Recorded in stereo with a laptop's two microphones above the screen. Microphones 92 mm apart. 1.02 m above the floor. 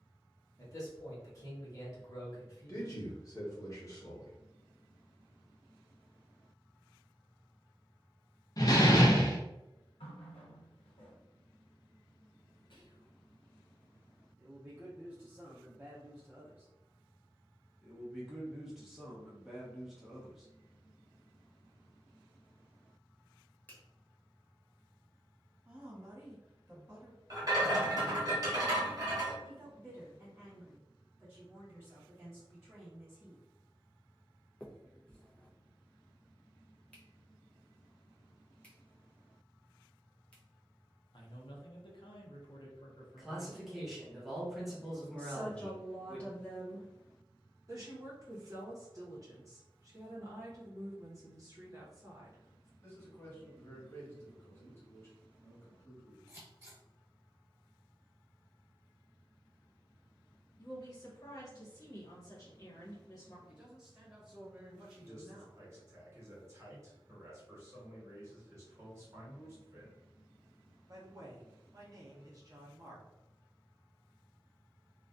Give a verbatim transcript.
At this point, the king began to grow confused. Did you? Said Felicia slowly. It will be good news to some and bad news to others. It will be good news to some and bad news to others. Ah, Marie, the butter. He felt bitter and angry, but she warned herself against betraying Miss Heath. I know nothing of the kind, reported Parker. Classification of all principles of morality. Such a lot Would... of them. Though she worked with zealous diligence, she had an eye to the movements of the street outside. This is a question of very great difficulty to which no complete. You will be surprised to see me on such an errand, Miss Mark. He doesn't stand out so very much. He just now. Pike's attack is a tight arrest where someone raises his twelve spine moves fin. By the way, my name is John Mark.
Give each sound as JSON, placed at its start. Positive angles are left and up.
{"t": 0.6, "sound": "a man speaking", "side_deg": 35, "distance_m": 0.8}
{"t": 2.7, "sound": "a man speaking", "side_deg": 35, "distance_m": 0.8}
{"t": 8.6, "sound": "a door slam", "side_deg": 40, "distance_m": 0.6}
{"t": 10.0, "sound": "a running tap", "side_deg": 80, "distance_m": 0.8}
{"t": 12.7, "sound": "whispering", "side_deg": 55, "distance_m": 0.9}
{"t": 14.4, "sound": "a man speaking", "side_deg": -20, "distance_m": 0.6}
{"t": 17.8, "sound": "a man speaking", "side_deg": -5, "distance_m": 0.8}
{"t": 23.7, "sound": "a finger snap", "side_deg": 20, "distance_m": 1.0}
{"t": 25.6, "sound": "a woman speaking", "side_deg": -25, "distance_m": 1.5}
{"t": 27.3, "sound": "a rattle", "side_deg": -40, "distance_m": 1.0}
{"t": 29.4, "sound": "a woman speaking", "side_deg": -25, "distance_m": 0.8}
{"t": 34.6, "sound": "a finger snap", "side_deg": 15, "distance_m": 0.6}
{"t": 41.1, "sound": "a man speaking", "side_deg": 60, "distance_m": 0.6}
{"t": 43.2, "sound": "a man speaking", "side_deg": -5, "distance_m": 1.1}
{"t": 45.2, "sound": "a woman speaking", "side_deg": 15, "distance_m": 0.8}
{"t": 47.7, "sound": "a woman speaking", "side_deg": -35, "distance_m": 0.8}
{"t": 52.8, "sound": "a man speaking", "side_deg": 25, "distance_m": 0.8}
{"t": 56.3, "sound": "scissors", "side_deg": -25, "distance_m": 1.3}
{"t": 60.6, "sound": "a woman speaking", "side_deg": 40, "distance_m": 1.3}
{"t": 63.5, "sound": "a man speaking", "side_deg": -10, "distance_m": 0.8}
{"t": 65.0, "sound": "a man speaking", "side_deg": -30, "distance_m": 1.1}
{"t": 70.9, "sound": "a man speaking", "side_deg": -40, "distance_m": 0.6}